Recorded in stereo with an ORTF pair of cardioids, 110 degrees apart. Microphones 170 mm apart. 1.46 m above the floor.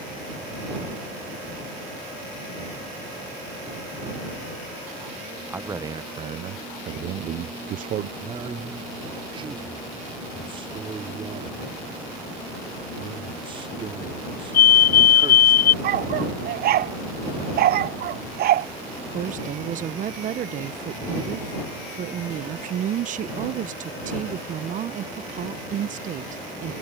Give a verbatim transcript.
I've read Eric Carter. Again, we just started flying. Thursday was a red letter day for Edith, for in the afternoon she always took tea with Mama and Papa in state, and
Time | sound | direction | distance
5.5 | a man speaking | 10° right | ?
6.9 | a man speaking | 55° right | ?
8.2 | a man speaking | 30° right | ?
14.5 | a fire alarm | 65° left | ?
15.8 | a dog barking | 65° right | ?
19.1 | a woman speaking | 50° right | ?